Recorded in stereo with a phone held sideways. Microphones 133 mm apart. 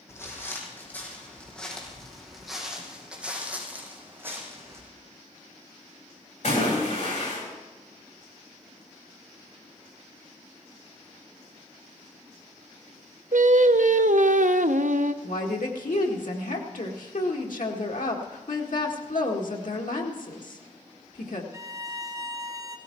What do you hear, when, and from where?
0.1 s footsteps: 20° left (ahead or behind), 3.5 m; by 4.8 s 20° right (ahead or behind), 4 m
6.4 s a splash: 60° left (ahead or behind), 9 m
13.3 s singing: 70° right (ahead or behind), 0.6 m
15.2 s a woman speaking: 85° left, 1.7 m
21.5 s a violin: 25° right (ahead or behind), 2 m